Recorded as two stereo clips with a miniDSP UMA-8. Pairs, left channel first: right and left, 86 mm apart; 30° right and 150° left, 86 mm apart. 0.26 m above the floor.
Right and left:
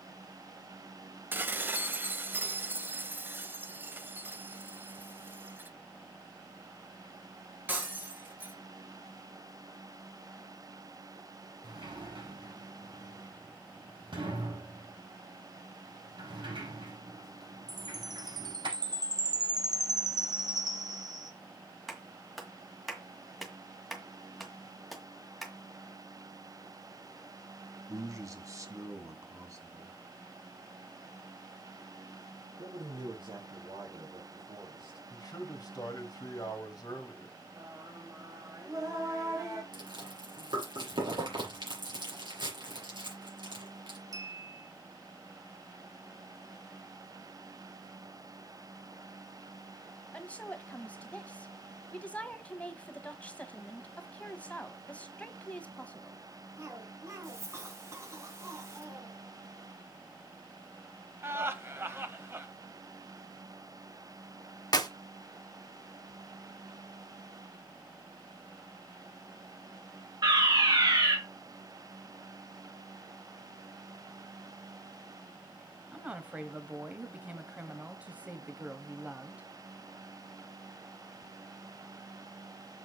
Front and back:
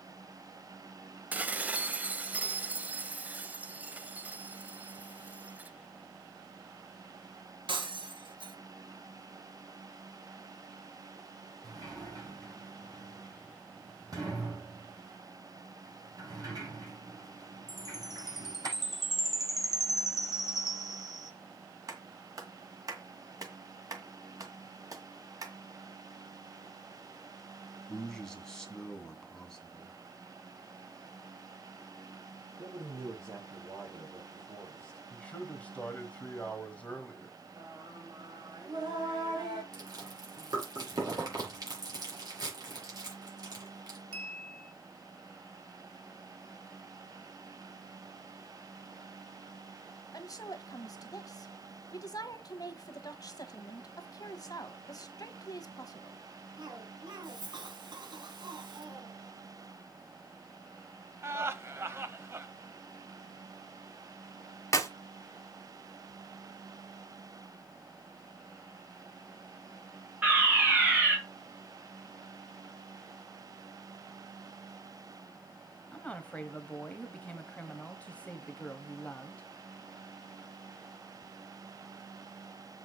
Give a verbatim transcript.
Oozes of snow are possible. Nobody knew exactly why they left the forest. You should have started three hours earlier. And so it comes to this. We desire to make for the Dutch settlement of Curacao as straightly as possible. No, no. I'm not afraid of a boy who became a criminal to save the girl he loved.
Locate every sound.
1.3 s dishes clattering: 105° left, 0.7 m
7.7 s breaking glass: 160° left, 2.5 m
11.6 s a sliding door: 105° left, 6.5 m
17.7 s a chime: 65° left, 1.2 m
21.9 s a clap: straight behind, 1.9 m
27.9 s a man speaking: 50° left, 2 m
32.6 s a man speaking: 105° left, 5 m
35.1 s a man speaking: 100° right, 1.8 m
37.6 s singing: 135° left, 4.5 m
39.7 s chewing: 110° left, 5.5 m
44.1 s a clink: 45° left, 2.5 m
50.1 s a woman speaking: 20° right, 1.3 m
56.6 s a cough: 140° left, 3 m
61.2 s laughter: 125° left, 1.3 m
64.7 s a clap: 70° right, 1.4 m
70.2 s a fire alarm: 85° left, 3.5 m
75.9 s a woman speaking: 30° left, 1.2 m